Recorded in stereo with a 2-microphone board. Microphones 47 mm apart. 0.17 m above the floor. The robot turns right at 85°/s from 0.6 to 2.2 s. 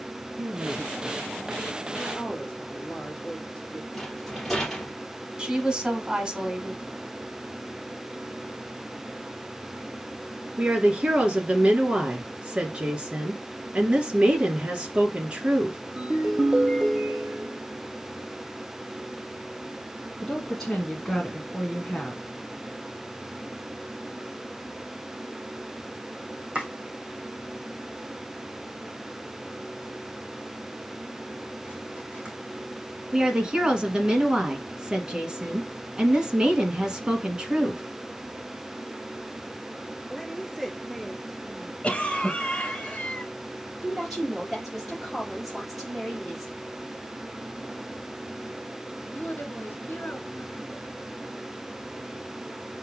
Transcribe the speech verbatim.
She was self-isolated. "We are the heroes of the Minuai," said Jason, "and this maiden has spoken true." But don't pretend you've got it before you have. "We are the heroes of the Minuai," said Jason, "and this maiden has spoken truth." What is it, Pam? We let you know that Mister Collins wants to marry Lizzie. You're the boy's hero.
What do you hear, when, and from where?
0.4 s a man speaking: 65° right, 1.9 m; by 1.8 s 30° left, 1.9 m
2.0 s a woman speaking: 5° left (ahead or behind), 4 m; by 3.8 s 15° right (ahead or behind), 4 m
3.9 s a rattle: centre (ahead or behind), 3.5 m
5.4 s a woman speaking: 20° right (ahead or behind), 1.8 m
10.6 s a woman speaking: 25° right (ahead or behind), 1.9 m
16.0 s a ringtone: 20° right (ahead or behind), 1.9 m
20.2 s a woman speaking: 5° left (ahead or behind), 1.3 m
26.6 s chopping: 25° right (ahead or behind), 3.5 m
33.1 s a woman speaking: 20° right (ahead or behind), 1.6 m
40.1 s a woman speaking: centre (ahead or behind), 2.5 m
41.8 s a cough: 25° left (ahead or behind), 2.5 m
43.8 s a woman speaking: 10° right (ahead or behind), 5 m
49.1 s a woman speaking: 45° left (ahead or behind), 2 m